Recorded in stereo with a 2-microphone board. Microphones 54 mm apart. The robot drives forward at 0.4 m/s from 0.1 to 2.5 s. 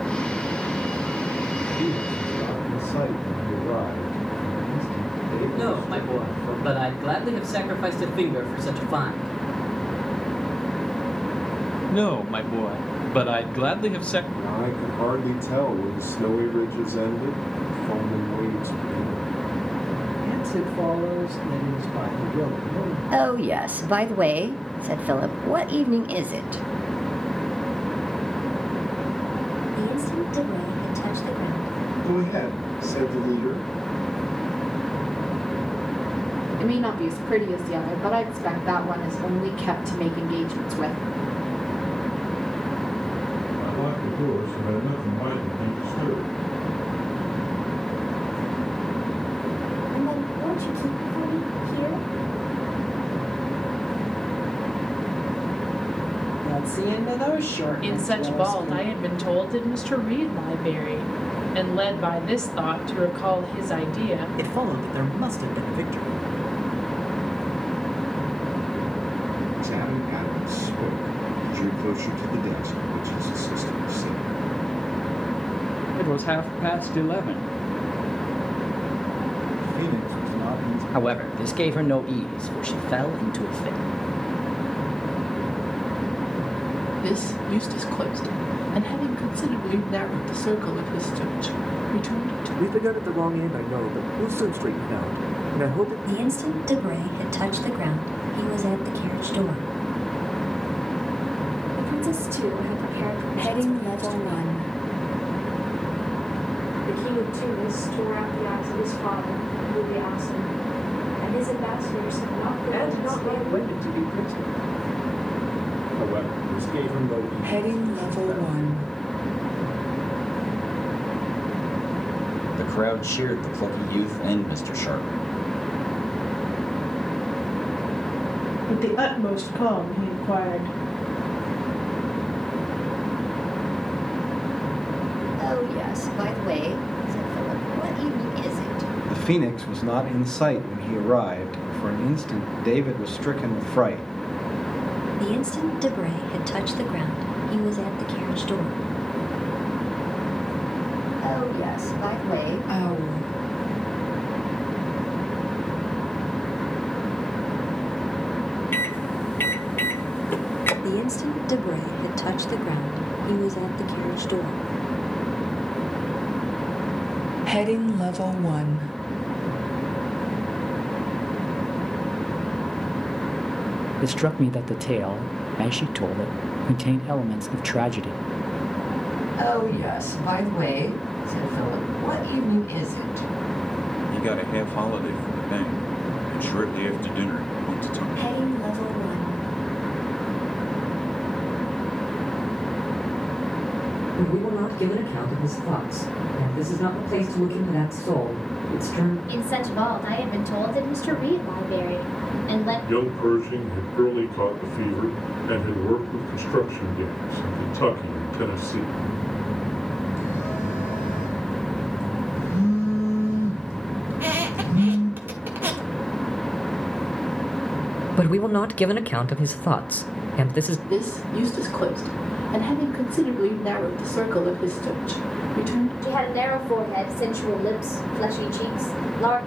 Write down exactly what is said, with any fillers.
No, my boy, but I'd gladly have sacrificed a finger for such a find. No, my boy, but I'd gladly have sacrificed... I could hardly tell where the snowy ridges ended, foaming waves began. Hence it follows that it is by the river. Oh, yes. By the way, said Philip, what evening is it? The instant delay and touched the ground. Go ahead, said the leader. It may not be as pretty as the other, but I expect that one is only kept to make engagements with. I like the horse, and I had nothing like it to disturb. And then, won't you keep it for me here? That's the end of those short. In such vault, I had been told did Mister Reed lie buried, and led by this thought to recall his idea. It followed that there must have been a victory. Examining Adams spoke, drew closer to the desk, which his assistant said. It was half past eleven. Phoenix was not easy. However, this gave her no ease, for she fell into a fit. This Eustace closed it, and having considerably narrowed the circle of his search, returned to... We've begun at the wrong end, I know, but we'll soon straighten it out. And I hope it... The instant Debray had touched the ground, he was at the carriage door. The princess, too, had prepared heading level one. The king of Tunis tore out the eyes of his father, Louis Alcin, and his ambassadors had not been and not recommended to be prisoner. However, this gave him no ease. Heading level one. The crowd cheered the plucky youth and Mister Sharp. With the utmost calm, he inquired. Oh, yes. By the way, said Philip, what evening is it? The Phoenix was not in sight when he arrived. For an instant, David was stricken with fright. The instant Debray had touched the ground, he was at the carriage door. Oh, yes. By the way... Oh. The instant Debray had touched the ground, he was at the carriage door. Heading level one. It struck me that the tale, as she told it, contained elements of tragedy. Oh, yes. By the way, said Philip, what evening is it? He got a half holiday from the bank, and shortly after dinner, he went to town. Heading level one. We will not give an account of his thoughts. Now, this is not the place to look into that soul. It's turned... In such vault, I had been told that Mister Reed lie buried. And let young Pershing had early caught the fever and had worked with construction gangs in Kentucky and Tennessee. But we will not give an account of his thoughts, and this is... This Eustace closed, and having considerably narrowed the circle of his search, returned... He had a narrow forehead, sensual lips, fleshy cheeks, large...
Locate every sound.
1.6 s a man speaking: 75° left (ahead or behind), 5.5 m
5.5 s a man speaking: centre (ahead or behind), 3 m
11.9 s a man speaking: 25° left (ahead or behind), 0.6 m
14.3 s a man speaking: 65° left (ahead or behind), 3 m
20.2 s a man speaking: 20° right (ahead or behind), 1.5 m
23.1 s a woman speaking: 30° right (ahead or behind), 0.7 m
29.8 s a woman speaking: 90° left, 5 m
32.0 s a man speaking: 80° left, 6 m
36.6 s a woman speaking: 10° left (ahead or behind), 2.5 m
43.6 s a man speaking: 90° left, 4 m
49.9 s a woman speaking: 75° left (ahead or behind), 3 m
56.4 s a woman speaking: 55° left (ahead or behind), 3 m
57.8 s a woman speaking: 10° left (ahead or behind), 1.5 m
64.4 s a man speaking: 55° right (ahead or behind), 1.5 m
69.6 s a man speaking: 70° right (ahead or behind), 1.6 m
76.0 s a man speaking: 35° left (ahead or behind), 0.5 m
79.6 s a man speaking: 55° right (ahead or behind), 1.3 m
80.9 s a man speaking: 20° left (ahead or behind), 0.7 m
87.0 s a woman speaking: 25° left (ahead or behind), 1.4 m
92.6 s a man speaking: 50° right (ahead or behind), 0.7 m
96.1 s a woman speaking: 55° right (ahead or behind), 2 m
101.8 s a woman speaking: 45° right (ahead or behind), 1.4 m
103.4 s a woman speaking: 40° left (ahead or behind), 0.6 m
106.9 s a woman speaking: 60° left (ahead or behind), 4.5 m
112.7 s a woman speaking: 80° left, 3.5 m
116.0 s a man speaking: 30° right (ahead or behind), 2 m
117.4 s a woman speaking: 40° right (ahead or behind), 2 m
122.6 s a man speaking: 65° left (ahead or behind), 1.0 m
128.7 s a woman speaking: 60° left (ahead or behind), 1.2 m
135.4 s a woman speaking: centre (ahead or behind), 1.5 m
139.1 s a man speaking: 10° left (ahead or behind), 1.1 m
145.2 s a woman speaking: 15° left (ahead or behind), 1.3 m
151.2 s a woman speaking: 85° left, 6 m
152.7 s a woman speaking: 85° left, 3 m
158.7 s a microwave: 45° left (ahead or behind), 0.5 m
160.8 s a woman speaking: 80° left, 0.6 m
167.5 s a woman speaking: 5° right (ahead or behind), 0.5 m
174.0 s a man speaking: 5° right (ahead or behind), 0.5 m
179.4 s a woman speaking: 70° left (ahead or behind), 5.5 m
184.1 s a man speaking: 35° left (ahead or behind), 0.9 m
188.2 s a woman speaking: 55° left (ahead or behind), 3.5 m
194.2 s a man speaking: 70° left (ahead or behind), 4 m
199.3 s a woman speaking: 60° left (ahead or behind), 2.5 m
202.9 s a man speaking: 80° left, 5 m
208.9 s a phone buzzing: 85° left, 3 m
214.1 s a squeak: 40° right (ahead or behind), 1.3 m
218.2 s a man speaking: 30° left (ahead or behind), 0.5 m
220.9 s a woman speaking: 40° left (ahead or behind), 3 m
226.0 s a woman speaking: 65° left (ahead or behind), 4 m